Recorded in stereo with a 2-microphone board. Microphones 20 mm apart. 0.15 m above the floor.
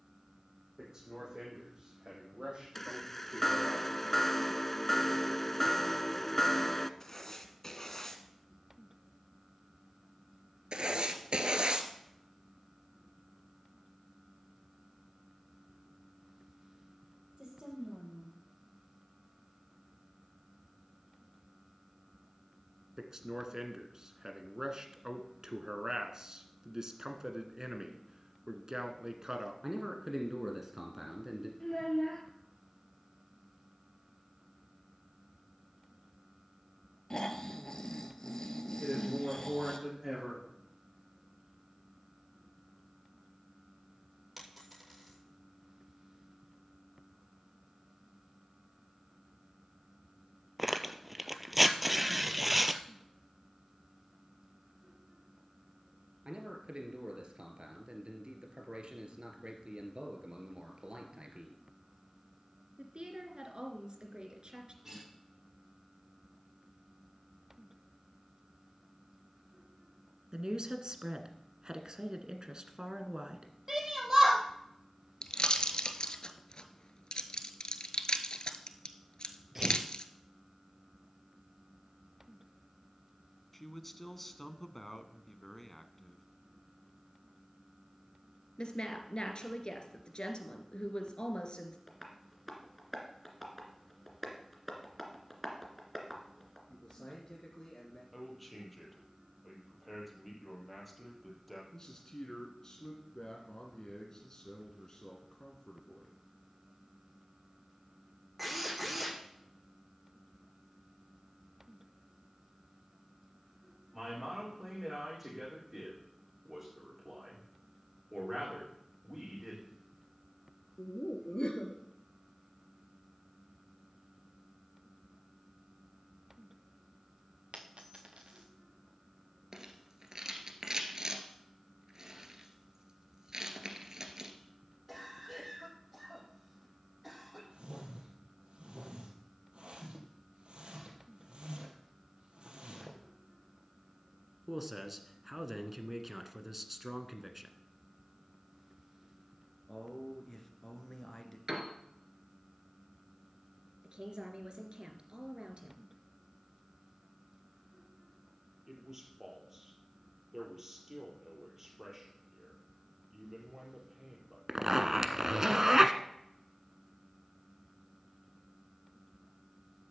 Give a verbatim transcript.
Six North Enders had rushed back to System normal. Six North Enders, having rushed out to harass the discomfited enemy, were gallantly cut up. I never could endure this compound, and did... It is more abhorrent than ever. I never could endure this compound, and indeed the preparation is not greatly in vogue among the more polite type. The theater had always a great attraction. The news had spread, had excited interest far and wide. Leave me alone! She would still stump about and be very active. Miss Mapp naturally guessed that the gentleman, who was almost in... People scientifically and... I will change it. Are you prepared to meet your master, the devil? Missus Teeter slipped back on the eggs and settled herself comfortably. My monoplane and I together did, was the reply. Or rather, we did. Ooh. Poole says, how then can we account for this strong conviction? Oh, if only I did. The king's army was encamped all around him. It was false. There was still no expression here, even when the pain button...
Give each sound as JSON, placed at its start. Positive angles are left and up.
{"t": 0.8, "sound": "a man speaking", "side_deg": -25, "distance_m": 7.5}
{"t": 2.8, "sound": "a chime", "side_deg": 15, "distance_m": 0.6}
{"t": 7.0, "sound": "writing", "side_deg": 25, "distance_m": 1.8}
{"t": 10.7, "sound": "writing", "side_deg": -55, "distance_m": 1.6}
{"t": 17.4, "sound": "a woman speaking", "side_deg": -40, "distance_m": 6.0}
{"t": 23.0, "sound": "a man speaking", "side_deg": -35, "distance_m": 1.6}
{"t": 29.6, "sound": "a man speaking", "side_deg": -15, "distance_m": 1.4}
{"t": 31.6, "sound": "a child speaking", "side_deg": 20, "distance_m": 2.5}
{"t": 37.1, "sound": "snoring", "side_deg": 35, "distance_m": 1.2}
{"t": 38.8, "sound": "a man speaking", "side_deg": -35, "distance_m": 5.5}
{"t": 44.4, "sound": "a dropped coin", "side_deg": -5, "distance_m": 8.0}
{"t": 50.6, "sound": "tearing paper", "side_deg": -5, "distance_m": 0.8}
{"t": 56.2, "sound": "a man speaking", "side_deg": -65, "distance_m": 3.0}
{"t": 62.8, "sound": "a woman speaking", "side_deg": -55, "distance_m": 2.5}
{"t": 64.8, "sound": "a guitar", "side_deg": -25, "distance_m": 6.0}
{"t": 70.3, "sound": "a woman speaking", "side_deg": -45, "distance_m": 1.7}
{"t": 73.7, "sound": "a shout", "side_deg": -25, "distance_m": 4.0}
{"t": 75.2, "sound": "a pop", "side_deg": 50, "distance_m": 1.1}
{"t": 79.5, "sound": "tearing paper", "side_deg": -20, "distance_m": 1.5}
{"t": 83.5, "sound": "a man speaking", "side_deg": 15, "distance_m": 1.0}
{"t": 88.6, "sound": "a woman speaking", "side_deg": 50, "distance_m": 2.5}
{"t": 91.9, "sound": "tapping", "side_deg": 0, "distance_m": 2.5}
{"t": 96.7, "sound": "a man speaking", "side_deg": 30, "distance_m": 3.0}
{"t": 98.1, "sound": "a man speaking", "side_deg": 5, "distance_m": 4.0}
{"t": 101.7, "sound": "a man speaking", "side_deg": 25, "distance_m": 2.0}
{"t": 108.4, "sound": "a drill", "side_deg": -5, "distance_m": 8.0}
{"t": 113.9, "sound": "a man speaking", "side_deg": -10, "distance_m": 8.0}
{"t": 120.8, "sound": "laughter", "side_deg": 50, "distance_m": 2.5}
{"t": 127.5, "sound": "a dropped coin", "side_deg": -65, "distance_m": 2.5}
{"t": 129.5, "sound": "a rattle", "side_deg": -30, "distance_m": 1.8}
{"t": 134.9, "sound": "a cough", "side_deg": -10, "distance_m": 7.0}
{"t": 137.5, "sound": "a whoosh", "side_deg": -65, "distance_m": 3.0}
{"t": 144.5, "sound": "a man speaking", "side_deg": -10, "distance_m": 1.4}
{"t": 149.7, "sound": "a man speaking", "side_deg": 15, "distance_m": 2.5}
{"t": 151.5, "sound": "a piano", "side_deg": -30, "distance_m": 2.5}
{"t": 153.8, "sound": "a woman speaking", "side_deg": -55, "distance_m": 2.5}
{"t": 158.7, "sound": "a man speaking", "side_deg": -20, "distance_m": 4.5}
{"t": 164.5, "sound": "a zipper", "side_deg": -25, "distance_m": 1.0}